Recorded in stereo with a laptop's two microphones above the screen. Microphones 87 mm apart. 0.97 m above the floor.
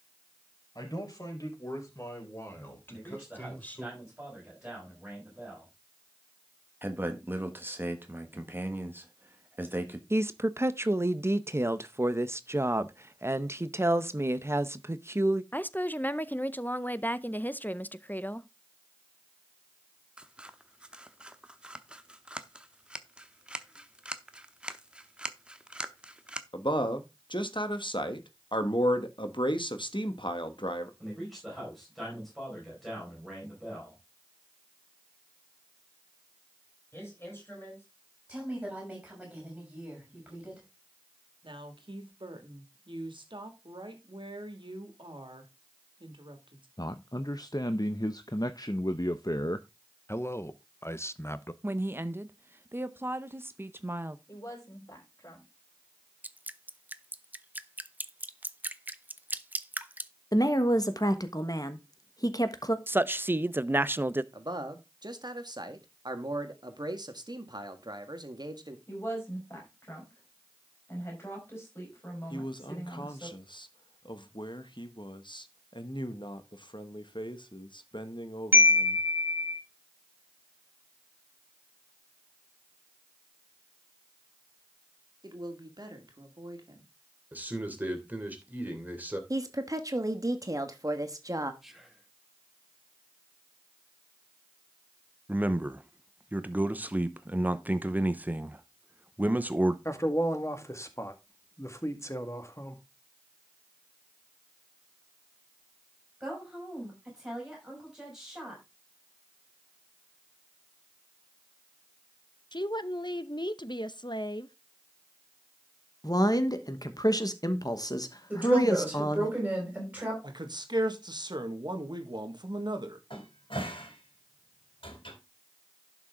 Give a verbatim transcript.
I don't find it worth my while to They cut reached the things house. so. Diamond's father got down and rang the bell. Had but little to say to my companions, as they could. He's perpetually detailed for this job, and he tells me it has a peculiar... I suppose your memory can reach a long way back into history, Mister Creedle. Above, just out of sight, are moored a brace of steam pile drivers. When they reached the house, Diamond's father got down and rang the bell. His instruments? Tell me that I may come again in a year, he pleaded. Now, Keith Burton, you stop right where you are, interrupted. Not understanding his connection with the affair. Hello, I snapped. When he ended, they applauded his speech mildly. He was, in fact, drunk. The mayor was a practical man. He kept cl- Such seeds of national... Di- Above, just out of sight, are moored a brace of steam pile drivers engaged in... He was, in fact, drunk, and had dropped asleep for a moment. He was unconscious of where he was, and knew not the friendly faces bending over him. It will be better to avoid him. As soon as they had finished eating, they set... He's perpetually detailed for this job. Remember, you're to go to sleep and not think of anything. Women's order... After walling off this spot, the fleet sailed off home. Go home, I tell ya, Uncle Judd's shot. She wouldn't leave me to be a slave. Blind and capricious impulses hurry us on. Broken in and trapped. I could scarce discern one wigwam from another.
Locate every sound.
0.8 s a man speaking: 50° left (ahead or behind), 4.5 m; by 3.9 s 15° left (ahead or behind), 4 m
2.9 s a man speaking: 10° right (ahead or behind), 5.5 m
6.8 s a man speaking: 25° right (ahead or behind), 1.2 m
10.1 s a woman speaking: 30° right (ahead or behind), 0.6 m
15.5 s a woman speaking: 20° left (ahead or behind), 0.6 m
20.2 s scissors: 10° right (ahead or behind), 0.6 m
26.5 s a man speaking: 70° left (ahead or behind), 1.3 m
31.0 s a man speaking: centre (ahead or behind), 5 m
36.9 s a man speaking: 25° left (ahead or behind), 7.5 m
38.3 s a woman speaking: 15° right (ahead or behind), 7 m
41.4 s a woman speaking: 70° right (ahead or behind), 2 m
46.8 s a man speaking: 50° left (ahead or behind), 0.6 m
50.1 s a man speaking: 30° left (ahead or behind), 0.7 m
51.6 s a woman speaking: 25° right (ahead or behind), 0.7 m
54.3 s a woman speaking: 45° left (ahead or behind), 4.5 m
56.2 s dripping: 20° right (ahead or behind), 0.7 m
60.3 s a woman speaking: 45° left (ahead or behind), 1.3 m
62.9 s a man speaking: 25° right (ahead or behind), 0.6 m
64.3 s a man speaking: 50° right (ahead or behind), 1.7 m
68.9 s a woman speaking: 30° left (ahead or behind), 4.5 m
72.3 s a man speaking: 60° left (ahead or behind), 1.1 m
78.5 s a chime: 25° right (ahead or behind), 2.5 m
85.2 s a woman speaking: 50° right (ahead or behind), 2 m
87.3 s a man speaking: 20° right (ahead or behind), 3 m
89.3 s a woman speaking: 40° right (ahead or behind), 1.2 m
91.6 s whispering: centre (ahead or behind), 2 m
95.3 s a man speaking: 20° right (ahead or behind), 0.8 m
99.8 s a man speaking: 35° left (ahead or behind), 1.7 m
106.2 s a woman speaking: 5° right (ahead or behind), 5.5 m
112.5 s a woman speaking: 60° left (ahead or behind), 0.6 m
116.0 s a man speaking: 45° left (ahead or behind), 1.2 m
118.3 s a woman speaking: 15° right (ahead or behind), 5.5 m
120.2 s a man speaking: 55° right (ahead or behind), 1.5 m
123.1 s a cupboard door: 85° left, 3.5 m